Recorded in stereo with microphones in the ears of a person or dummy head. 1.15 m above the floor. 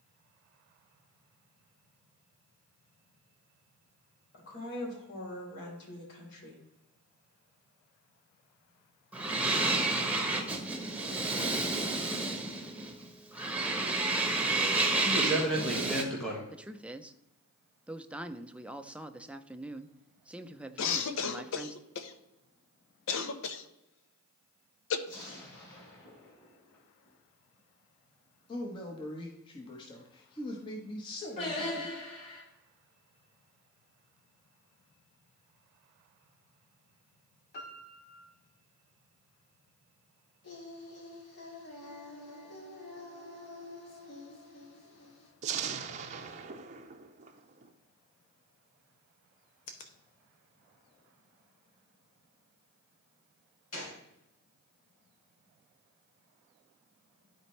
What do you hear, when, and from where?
4.3 s a woman speaking: 60° left (ahead or behind), 4 m
9.1 s breathing: 10° right (ahead or behind), 1.1 m
15.0 s a man speaking: centre (ahead or behind), 1.7 m
16.5 s a man speaking: 10° right (ahead or behind), 0.5 m
20.8 s a cough: 65° left (ahead or behind), 1.1 m
25.1 s an explosion: 20° left (ahead or behind), 4.5 m
28.5 s a man speaking: 25° left (ahead or behind), 1.1 m
31.4 s singing: 30° left (ahead or behind), 5 m
37.5 s a piano: 55° left (ahead or behind), 1.5 m
40.4 s singing: 60° left (ahead or behind), 3 m
45.4 s an explosion: 35° right (ahead or behind), 0.8 m
49.7 s a finger snap: 45° left (ahead or behind), 0.8 m
53.7 s a gunshot: 75° left (ahead or behind), 3 m